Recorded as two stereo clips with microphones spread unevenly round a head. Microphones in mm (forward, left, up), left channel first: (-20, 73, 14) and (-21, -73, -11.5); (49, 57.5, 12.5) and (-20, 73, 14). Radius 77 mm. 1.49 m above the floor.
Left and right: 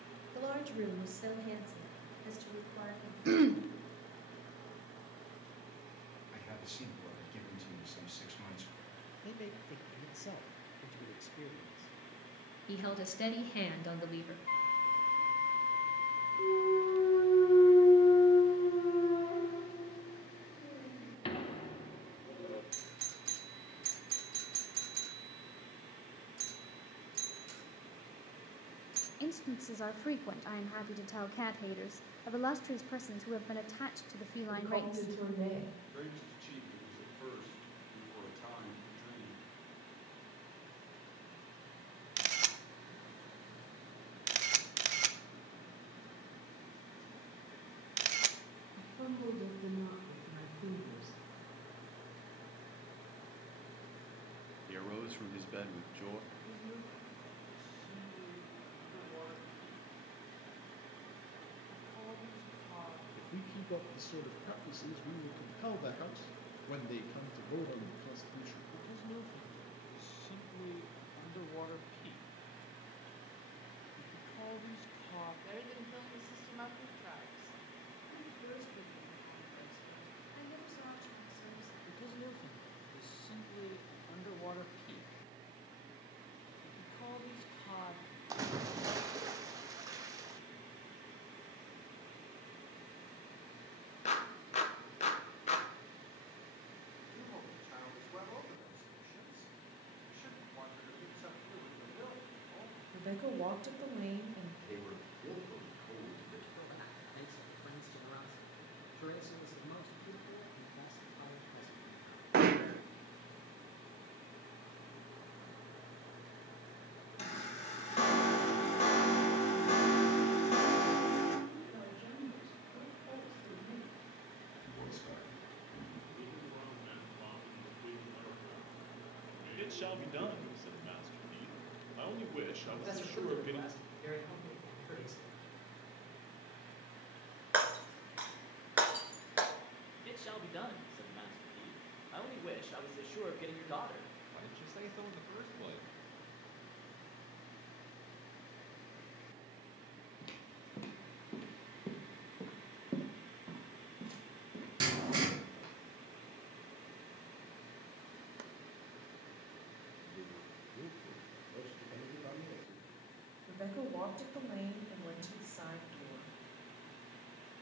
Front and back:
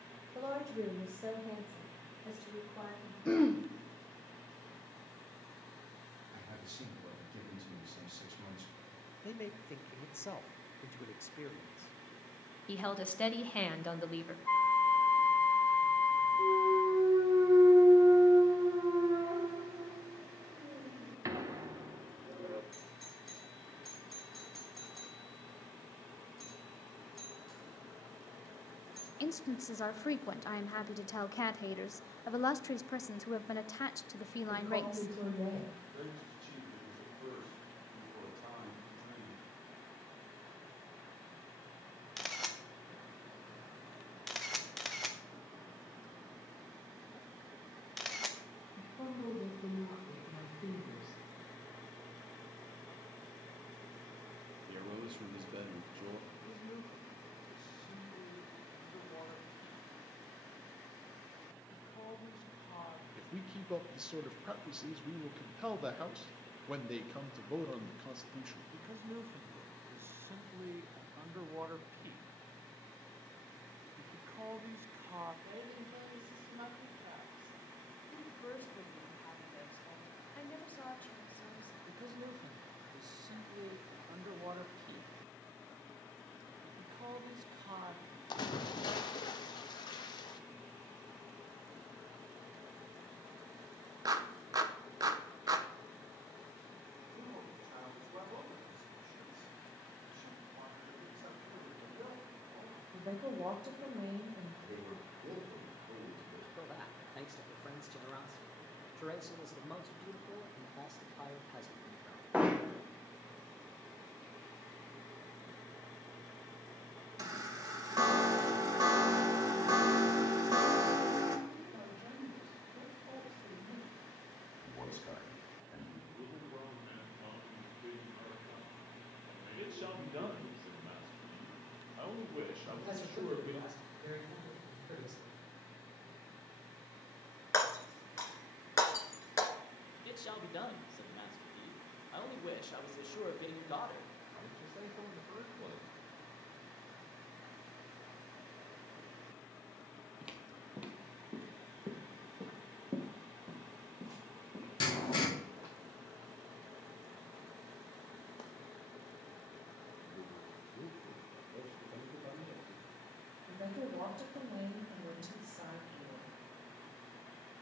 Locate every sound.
0.3 s a woman speaking: 130° right, 1.4 m; by 3.1 s 100° right, 3 m
3.2 s throat clearing: 95° right, 0.7 m
6.3 s a man speaking: straight behind, 3 m
9.2 s a man speaking: 45° left, 0.7 m
12.7 s a woman speaking: 60° left, 1.1 m
14.5 s a flute: 55° left, 0.6 m
16.4 s a clunk: 135° left, 0.8 m
22.7 s a doorbell: 100° right, 0.5 m
29.2 s a woman speaking: 25° left, 0.5 m
34.5 s a woman speaking: 130° right, 4.5 m
35.8 s a man speaking: straight behind, 5.5 m
42.2 s a camera shutter: 100° right, 0.6 m
48.8 s a woman speaking: 80° right, 1.7 m
54.7 s a man speaking: 170° right, 1.0 m
56.3 s a man speaking: straight ahead, 2 m
63.1 s a man speaking: 90° left, 0.7 m
68.7 s a man speaking: 115° left, 0.6 m
75.4 s a woman speaking: straight behind, 1.5 m
78.1 s a woman speaking: 55° left, 1.6 m
81.9 s a man speaking: 145° left, 1.0 m
88.3 s a splash: 25° right, 0.7 m
94.0 s a clap: 135° left, 1.0 m
97.0 s a man speaking: 170° right, 3.5 m
102.9 s a woman speaking: 130° right, 1.4 m
104.6 s a man speaking: 175° right, 4.5 m
106.6 s a man speaking: 70° left, 1.0 m
112.3 s hammering: 115° right, 0.6 m
117.2 s a chime: 135° left, 2 m
121.5 s a woman speaking: 145° right, 5.5 m
124.6 s a man speaking: 45° left, 3.5 m
126.0 s a man speaking: 140° right, 4 m
129.6 s a man speaking: 135° right, 1.5 m
132.7 s a man speaking: straight behind, 5.5 m
137.5 s breaking glass: 5° right, 1.8 m
140.1 s a man speaking: 5° left, 1.4 m
144.3 s a man speaking: 135° right, 1.2 m
150.2 s footsteps: 100° left, 1.8 m; by 155.7 s 140° right, 4 m
154.8 s writing: 30° right, 2 m
158.4 s chopping: 55° right, 0.8 m
160.1 s a man speaking: 10° right, 0.9 m
161.5 s a man speaking: 140° right, 1.3 m
163.5 s a woman speaking: 165° right, 3 m